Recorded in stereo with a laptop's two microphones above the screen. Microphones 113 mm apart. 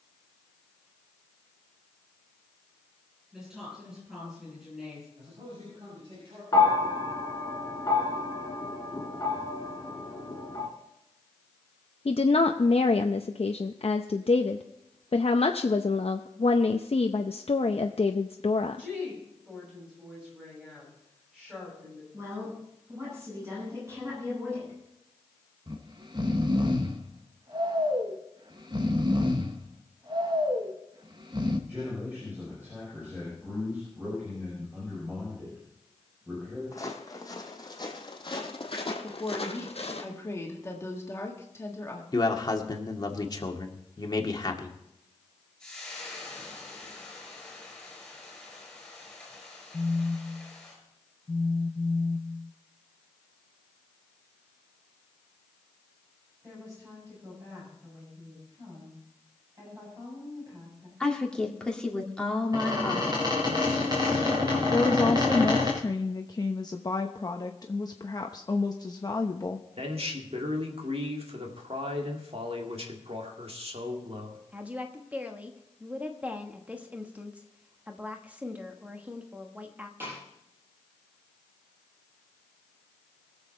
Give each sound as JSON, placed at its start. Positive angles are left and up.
{"t": 3.3, "sound": "a woman speaking", "side_deg": -5, "distance_m": 10.0}
{"t": 5.2, "sound": "a man speaking", "side_deg": -50, "distance_m": 7.0}
{"t": 6.5, "sound": "a bell", "side_deg": 25, "distance_m": 2.0}
{"t": 12.1, "sound": "a woman speaking", "side_deg": 60, "distance_m": 0.7}
{"t": 18.8, "sound": "a woman speaking", "side_deg": -10, "distance_m": 6.5}
{"t": 22.1, "sound": "a woman speaking", "side_deg": -25, "distance_m": 9.5}
{"t": 25.7, "sound": "snoring", "side_deg": -40, "distance_m": 1.4}
{"t": 31.7, "sound": "a man speaking", "side_deg": -15, "distance_m": 5.0}
{"t": 36.7, "sound": "footsteps", "side_deg": 30, "distance_m": 3.0}
{"t": 39.0, "sound": "a woman speaking", "side_deg": 25, "distance_m": 1.8}
{"t": 42.1, "sound": "a man speaking", "side_deg": 40, "distance_m": 2.0}
{"t": 45.6, "sound": "frying", "side_deg": 5, "distance_m": 5.0}
{"t": 49.7, "sound": "a phone buzzing", "side_deg": 20, "distance_m": 0.6}
{"t": 56.4, "sound": "a woman speaking", "side_deg": -30, "distance_m": 7.0}
{"t": 61.0, "sound": "a woman speaking", "side_deg": 10, "distance_m": 2.5}
{"t": 62.5, "sound": "a squeak", "side_deg": -35, "distance_m": 4.0}
{"t": 64.7, "sound": "a woman speaking", "side_deg": 35, "distance_m": 0.9}
{"t": 69.8, "sound": "a man speaking", "side_deg": -60, "distance_m": 2.0}
{"t": 74.5, "sound": "a woman speaking", "side_deg": -15, "distance_m": 1.2}
{"t": 80.0, "sound": "a snare drum", "side_deg": -20, "distance_m": 7.0}